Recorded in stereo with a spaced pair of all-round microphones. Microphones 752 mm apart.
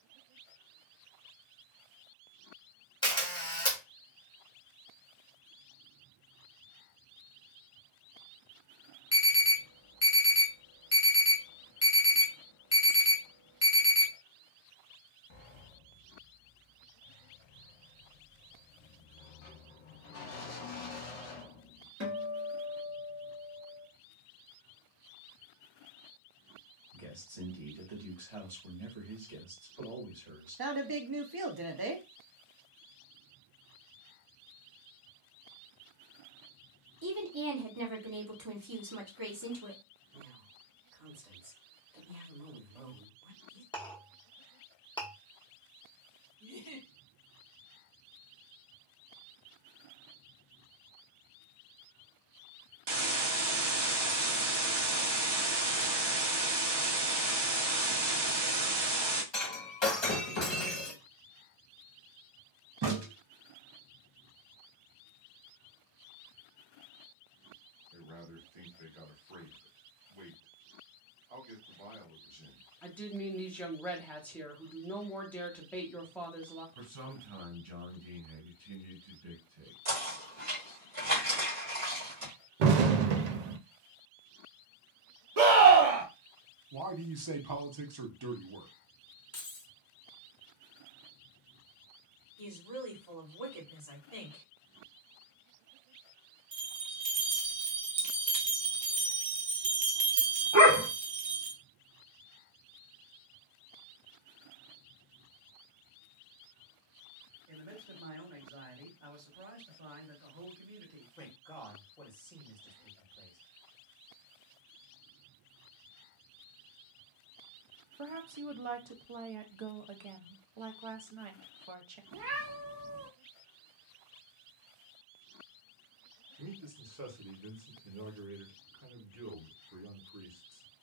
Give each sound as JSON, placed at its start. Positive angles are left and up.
{"t": 3.0, "sound": "a camera shutter", "side_deg": 5, "distance_m": 1.1}
{"t": 9.1, "sound": "an alarm", "side_deg": 20, "distance_m": 1.2}
{"t": 15.3, "sound": "a sliding door", "side_deg": 55, "distance_m": 0.8}
{"t": 22.0, "sound": "a guitar", "side_deg": -25, "distance_m": 1.1}
{"t": 26.9, "sound": "a man speaking", "side_deg": -55, "distance_m": 1.5}
{"t": 30.6, "sound": "a woman speaking", "side_deg": -35, "distance_m": 0.5}
{"t": 37.0, "sound": "a woman speaking", "side_deg": -30, "distance_m": 0.9}
{"t": 40.1, "sound": "a woman speaking", "side_deg": -55, "distance_m": 1.4}
{"t": 43.7, "sound": "a clink", "side_deg": 5, "distance_m": 0.5}
{"t": 46.4, "sound": "a giggle", "side_deg": -45, "distance_m": 1.5}
{"t": 52.9, "sound": "a hiss", "side_deg": -35, "distance_m": 0.6}
{"t": 59.3, "sound": "breaking glass", "side_deg": 35, "distance_m": 1.0}
{"t": 62.8, "sound": "a crack", "side_deg": -40, "distance_m": 0.5}
{"t": 67.9, "sound": "a man speaking", "side_deg": -40, "distance_m": 1.0}
{"t": 72.8, "sound": "a woman speaking", "side_deg": 0, "distance_m": 0.8}
{"t": 76.8, "sound": "a man speaking", "side_deg": -50, "distance_m": 1.6}
{"t": 79.8, "sound": "knocking", "side_deg": -45, "distance_m": 1.3}
{"t": 82.6, "sound": "an explosion", "side_deg": -65, "distance_m": 0.5}
{"t": 85.4, "sound": "a scream", "side_deg": -60, "distance_m": 0.9}
{"t": 86.7, "sound": "a man speaking", "side_deg": -35, "distance_m": 0.6}
{"t": 89.3, "sound": "keys jangling", "side_deg": 20, "distance_m": 0.9}
{"t": 92.4, "sound": "a woman speaking", "side_deg": -50, "distance_m": 1.2}
{"t": 96.5, "sound": "a bell", "side_deg": -50, "distance_m": 0.6}
{"t": 100.5, "sound": "a dog barking", "side_deg": -45, "distance_m": 1.7}
{"t": 107.5, "sound": "a man speaking", "side_deg": -75, "distance_m": 1.3}
{"t": 111.2, "sound": "a man speaking", "side_deg": 5, "distance_m": 1.0}
{"t": 118.0, "sound": "a woman speaking", "side_deg": -45, "distance_m": 0.5}
{"t": 122.1, "sound": "a cat meowing", "side_deg": -35, "distance_m": 0.5}
{"t": 126.4, "sound": "a man speaking", "side_deg": -20, "distance_m": 0.9}